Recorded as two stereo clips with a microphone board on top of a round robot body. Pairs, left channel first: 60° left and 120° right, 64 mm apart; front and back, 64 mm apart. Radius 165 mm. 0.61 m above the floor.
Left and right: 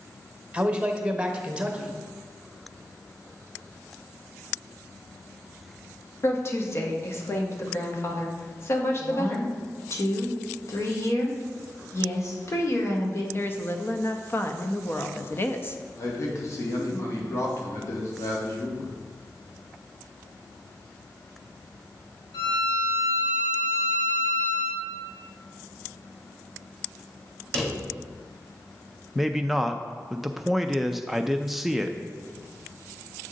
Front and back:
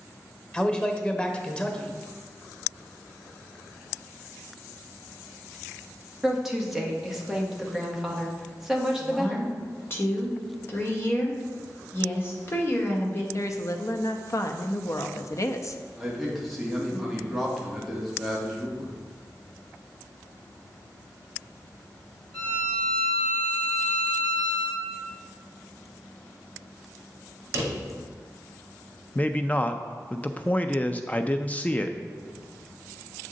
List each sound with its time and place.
0.5 s a man speaking: 60° right, 1.2 m
6.2 s a woman speaking: 95° left, 1.4 m
9.0 s a woman speaking: 45° left, 1.8 m
13.3 s a woman speaking: 15° left, 0.8 m
16.0 s a man speaking: 90° left, 1.7 m
22.3 s a violin: 65° left, 3 m
27.5 s a drawer: 135° left, 1.9 m
29.1 s a man speaking: 35° right, 0.5 m